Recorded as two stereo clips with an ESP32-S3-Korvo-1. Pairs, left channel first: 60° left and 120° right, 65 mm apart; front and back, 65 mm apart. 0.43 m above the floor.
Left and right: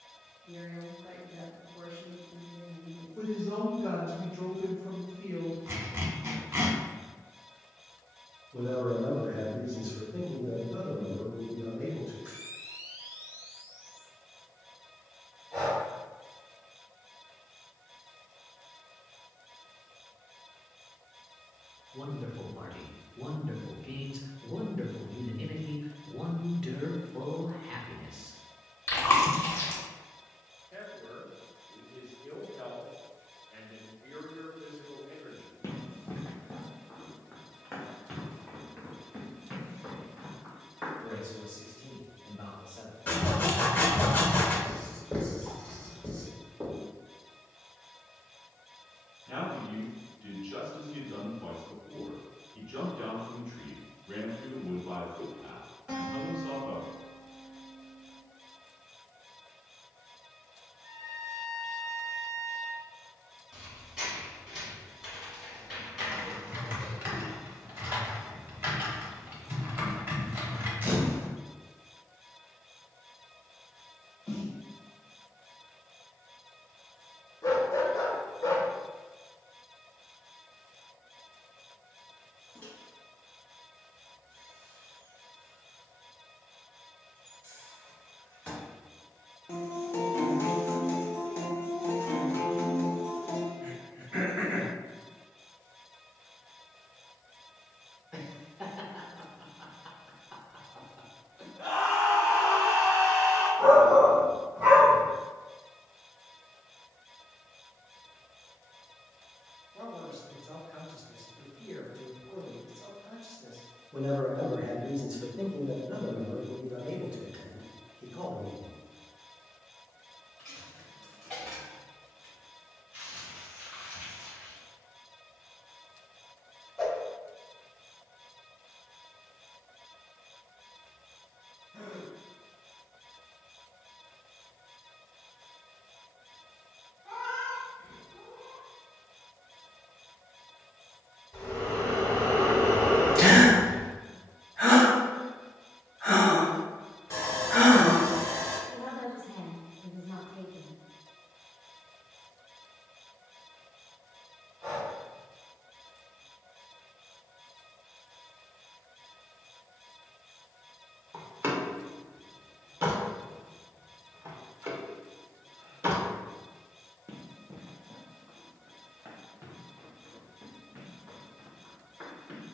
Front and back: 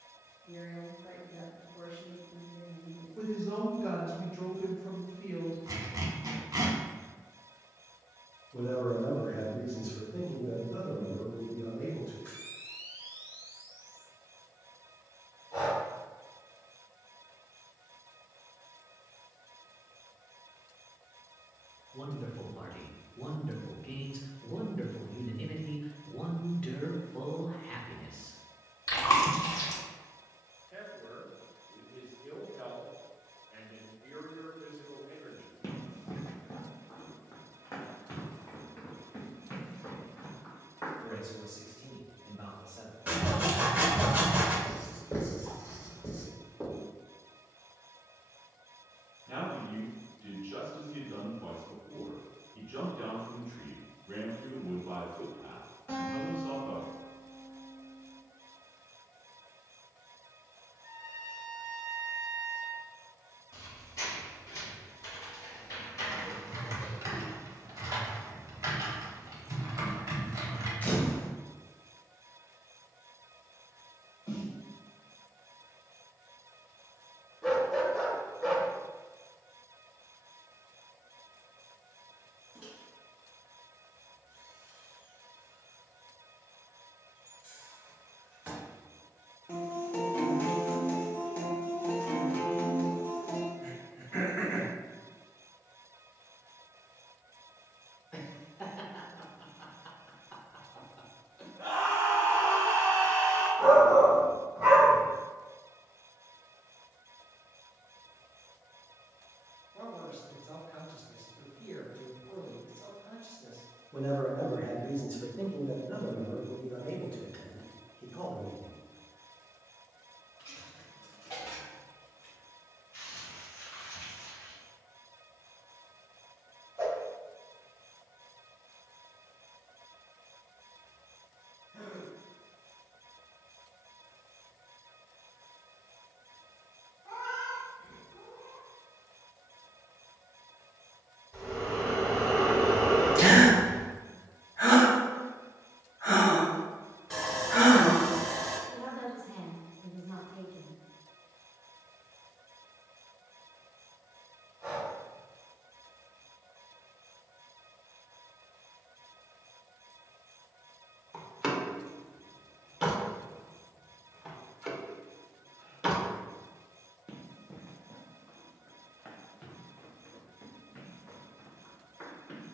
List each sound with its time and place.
0.4 s a woman speaking: 50° right, 1.4 m
3.1 s a woman speaking: 55° left, 1.2 m
5.7 s a zipper: 170° right, 0.6 m
8.5 s a man speaking: 25° right, 1.4 m
12.2 s a camera shutter: 65° right, 1.0 m
15.5 s breathing: 30° right, 1.8 m
21.9 s a man speaking: 55° right, 0.8 m
28.9 s chewing: 20° left, 0.7 m
30.7 s a man speaking: 175° left, 0.9 m
35.6 s running footsteps: 25° left, 0.8 m; by 40.9 s 50° right, 3.5 m
41.0 s a man speaking: 80° left, 1.1 m
43.1 s sawing: 120° left, 0.6 m
44.6 s writing: 10° right, 1.4 m
46.6 s knocking: 105° right, 0.6 m
49.3 s a man speaking: 175° left, 1.6 m
55.9 s a guitar: 45° right, 1.7 m
60.8 s a trumpet: 135° right, 0.7 m
63.5 s a squeak: 40° right, 1.5 m
66.0 s typing on a keyboard: 170° right, 0.9 m
70.8 s a camera shutter: 65° right, 0.6 m
74.3 s a snare drum: 25° right, 1.8 m
77.4 s a dog barking: 85° left, 0.6 m
82.5 s a microwave: 115° left, 1.3 m
89.5 s a guitar: 45° left, 0.7 m
93.6 s throat clearing: 55° right, 1.9 m
98.1 s laughter: 60° right, 0.8 m
101.6 s a scream: straight behind, 1.1 m
103.6 s a shout: 120° right, 0.9 m
109.7 s a man speaking: 20° right, 1.3 m
113.9 s a man speaking: 55° right, 0.9 m
120.4 s a dropped coin: 30° right, 1.7 m
122.9 s crumpling: 60° right, 1.7 m
126.8 s a whoosh: 145° left, 0.8 m
131.7 s a gasp: 25° right, 1.7 m
137.1 s a cat meowing: 15° right, 0.8 m
141.3 s breathing: 75° left, 1.3 m
143.2 s a gasp: 25° right, 1.5 m
147.1 s sawing: 85° left, 1.4 m
148.7 s a woman speaking: 80° left, 1.7 m
154.6 s breathing: 105° right, 1.1 m
161.1 s a door slam: 105° right, 0.6 m
167.1 s running footsteps: 105° right, 0.8 m; by 172.5 s 60° right, 3.5 m